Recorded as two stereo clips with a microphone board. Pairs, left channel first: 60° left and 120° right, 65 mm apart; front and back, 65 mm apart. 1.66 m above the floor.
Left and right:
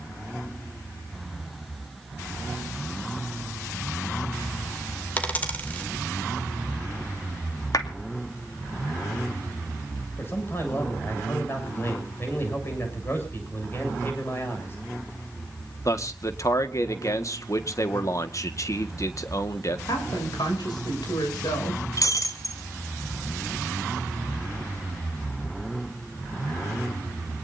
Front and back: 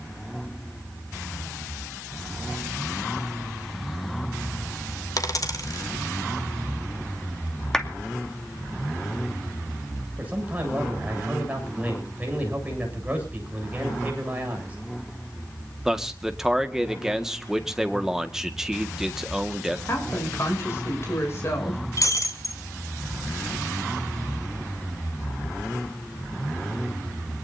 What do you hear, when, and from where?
5.2 s a dropped coin: 5° right, 2.5 m
7.7 s a clap: 80° left, 2.5 m
10.2 s a man speaking: 115° left, 8 m
15.8 s a man speaking: 95° left, 1.8 m
19.9 s a woman speaking: 50° left, 9 m
22.0 s breaking glass: 30° left, 3.5 m